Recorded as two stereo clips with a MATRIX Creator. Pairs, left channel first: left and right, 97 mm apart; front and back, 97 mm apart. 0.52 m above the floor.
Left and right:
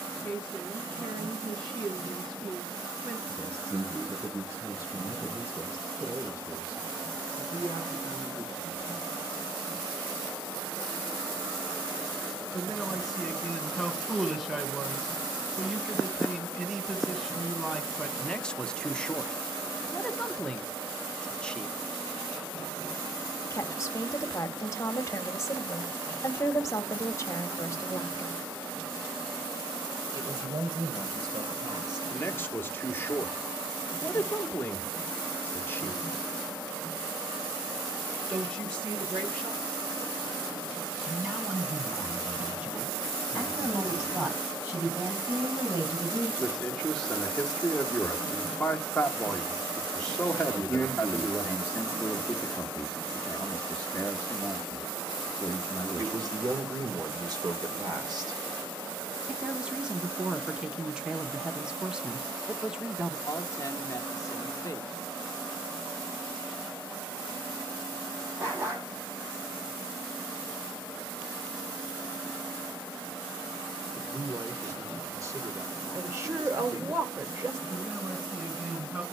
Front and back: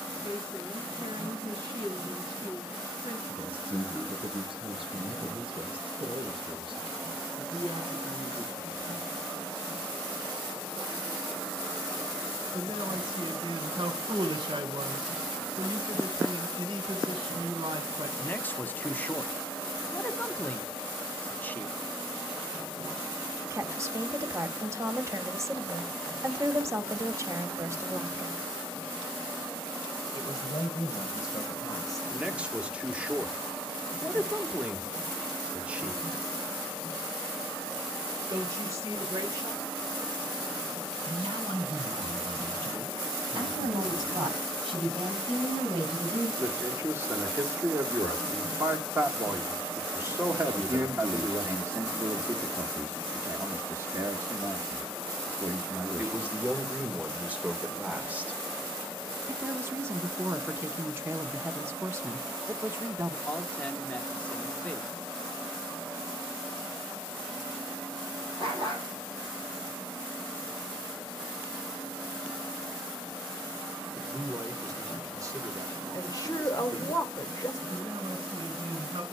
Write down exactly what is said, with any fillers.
And now I see again how foolish I was. For you could attain any position you like, but next was too short. What a dumpling! Cheap. Ketchup screamed to depart, and Tom returned to the sitting room, and threw himself into a chair and burst of laughter. It was right in that he struck a pass. Next was too short. What a dumpling! Cheap. Don't you see the grape shot? Now I'm here. After a moment's thought, she began feeling her way to the room. With interest in a history of Europe in five fat volumes, which were so heavy that it had to be running sensible difficulties, which I almost despair of surmounting, according to my wish. It was the young green one who spoke at last. If there was reason before for taking the trail of the Heaven's Horsemen, it was redoubled. All ten met the same fate. Blue light is not considered that. I'm sure a whopper just now.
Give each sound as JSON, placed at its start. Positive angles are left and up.
{"t": 0.2, "sound": "a woman speaking", "azimuth_deg": -130, "distance_m": 5.5}
{"t": 3.3, "sound": "a man speaking", "azimuth_deg": -150, "distance_m": 9.0}
{"t": 7.4, "sound": "a man speaking", "azimuth_deg": -140, "distance_m": 5.5}
{"t": 12.5, "sound": "a man speaking", "azimuth_deg": 180, "distance_m": 1.8}
{"t": 18.2, "sound": "a man speaking", "azimuth_deg": 30, "distance_m": 0.6}
{"t": 23.5, "sound": "a woman speaking", "azimuth_deg": 135, "distance_m": 1.1}
{"t": 30.1, "sound": "a man speaking", "azimuth_deg": -45, "distance_m": 2.0}
{"t": 32.1, "sound": "a man speaking", "azimuth_deg": 120, "distance_m": 1.1}
{"t": 38.3, "sound": "a woman speaking", "azimuth_deg": -125, "distance_m": 6.5}
{"t": 41.0, "sound": "a man speaking", "azimuth_deg": -160, "distance_m": 3.0}
{"t": 43.3, "sound": "a woman speaking", "azimuth_deg": -150, "distance_m": 4.5}
{"t": 46.4, "sound": "a man speaking", "azimuth_deg": 165, "distance_m": 1.3}
{"t": 50.5, "sound": "a man speaking", "azimuth_deg": 150, "distance_m": 0.9}
{"t": 56.0, "sound": "a man speaking", "azimuth_deg": -110, "distance_m": 2.0}
{"t": 59.3, "sound": "a woman speaking", "azimuth_deg": -160, "distance_m": 0.7}
{"t": 63.3, "sound": "a man speaking", "azimuth_deg": 70, "distance_m": 0.8}
{"t": 68.4, "sound": "a dog barking", "azimuth_deg": -145, "distance_m": 6.5}
{"t": 74.0, "sound": "a man speaking", "azimuth_deg": -135, "distance_m": 1.1}
{"t": 75.9, "sound": "a woman speaking", "azimuth_deg": -40, "distance_m": 1.7}
{"t": 77.7, "sound": "a man speaking", "azimuth_deg": -165, "distance_m": 2.5}